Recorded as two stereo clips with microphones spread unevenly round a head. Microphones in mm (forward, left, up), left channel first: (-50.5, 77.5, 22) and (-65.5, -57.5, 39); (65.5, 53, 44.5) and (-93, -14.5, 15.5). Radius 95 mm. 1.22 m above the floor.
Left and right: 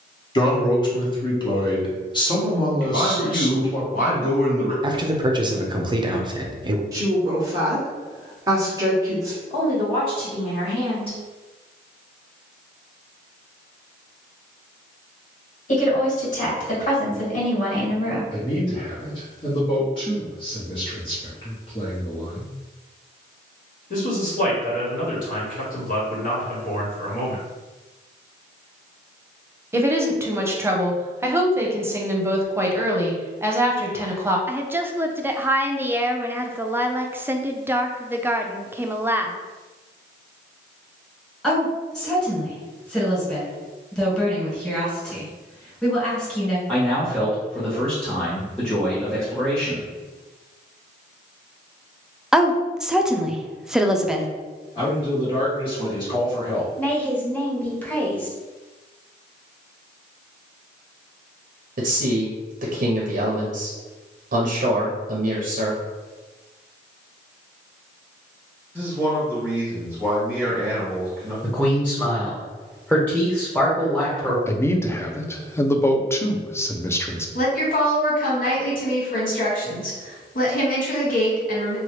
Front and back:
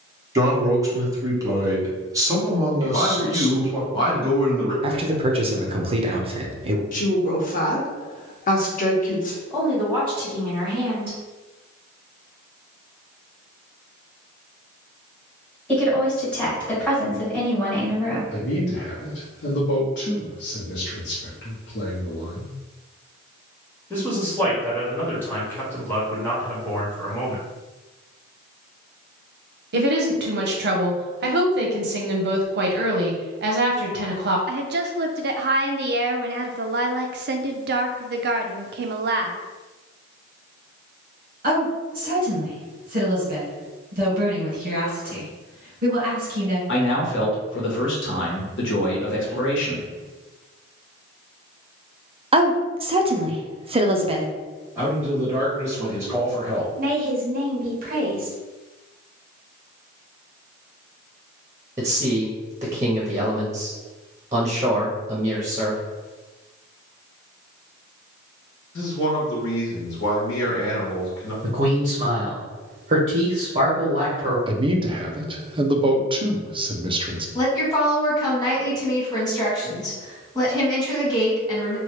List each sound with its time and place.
0.3 s a man speaking: 135° left, 1.3 m
2.8 s a man speaking: 90° left, 1.5 m
4.8 s a man speaking: 145° right, 0.6 m
6.9 s a woman speaking: 25° right, 0.8 m
9.5 s a woman speaking: 125° left, 1.5 m
15.7 s a woman speaking: 110° left, 1.9 m
18.3 s a man speaking: 35° left, 0.9 m
23.9 s a man speaking: 100° left, 1.5 m
29.7 s a woman speaking: 170° right, 0.9 m
34.5 s a woman speaking: 175° right, 0.5 m
41.4 s a woman speaking: 165° left, 1.7 m
46.7 s a man speaking: straight ahead, 0.9 m
52.3 s a woman speaking: 170° left, 0.6 m
54.8 s a man speaking: 125° left, 1.7 m
56.8 s a woman speaking: 160° left, 1.1 m
61.8 s a man speaking: 100° right, 0.7 m
68.8 s a man speaking: 5° left, 0.9 m
71.4 s a man speaking: 160° left, 1.0 m
74.5 s a man speaking: 150° left, 0.6 m
77.3 s a woman speaking: 95° left, 1.6 m